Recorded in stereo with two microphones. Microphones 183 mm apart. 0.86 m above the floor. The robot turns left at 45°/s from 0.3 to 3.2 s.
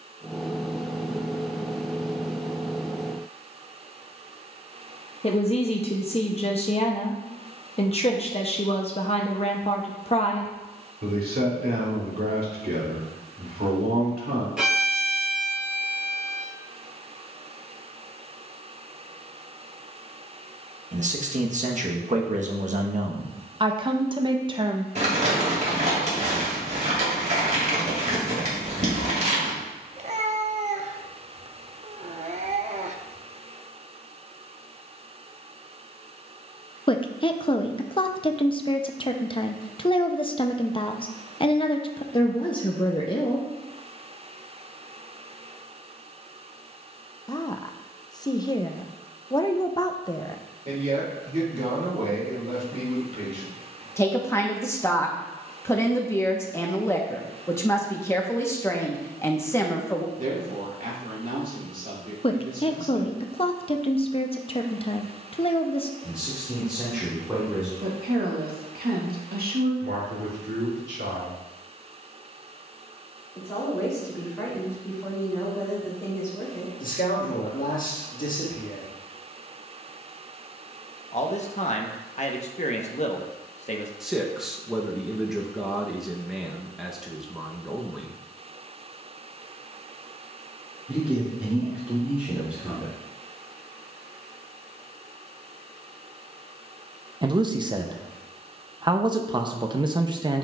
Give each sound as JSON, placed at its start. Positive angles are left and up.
{"t": 5.2, "sound": "a woman speaking", "side_deg": 35, "distance_m": 0.6}
{"t": 11.0, "sound": "a man speaking", "side_deg": -60, "distance_m": 2.0}
{"t": 14.6, "sound": "a violin", "side_deg": -5, "distance_m": 3.0}
{"t": 20.9, "sound": "a man speaking", "side_deg": -45, "distance_m": 0.9}
{"t": 23.6, "sound": "a woman speaking", "side_deg": -30, "distance_m": 0.7}
{"t": 24.9, "sound": "crumpling", "side_deg": -40, "distance_m": 2.5}
{"t": 29.9, "sound": "a cat meowing", "side_deg": -40, "distance_m": 0.6}
{"t": 36.9, "sound": "a woman speaking", "side_deg": 30, "distance_m": 0.5}
{"t": 42.1, "sound": "a woman speaking", "side_deg": 25, "distance_m": 0.6}
{"t": 47.3, "sound": "a woman speaking", "side_deg": 20, "distance_m": 0.5}
{"t": 50.6, "sound": "a man speaking", "side_deg": -45, "distance_m": 2.5}
{"t": 54.0, "sound": "a woman speaking", "side_deg": 15, "distance_m": 0.9}
{"t": 60.1, "sound": "a woman speaking", "side_deg": -50, "distance_m": 2.0}
{"t": 62.2, "sound": "a woman speaking", "side_deg": 30, "distance_m": 0.5}
{"t": 66.0, "sound": "a man speaking", "side_deg": -5, "distance_m": 2.0}
{"t": 67.8, "sound": "a woman speaking", "side_deg": -60, "distance_m": 1.6}
{"t": 69.8, "sound": "a man speaking", "side_deg": -80, "distance_m": 3.0}
{"t": 73.3, "sound": "a woman speaking", "side_deg": 15, "distance_m": 3.0}
{"t": 76.8, "sound": "a man speaking", "side_deg": 50, "distance_m": 1.6}
{"t": 81.1, "sound": "a man speaking", "side_deg": 40, "distance_m": 0.8}
{"t": 84.0, "sound": "a man speaking", "side_deg": 0, "distance_m": 0.7}
{"t": 90.9, "sound": "a man speaking", "side_deg": -5, "distance_m": 2.0}
{"t": 97.2, "sound": "a man speaking", "side_deg": -25, "distance_m": 0.5}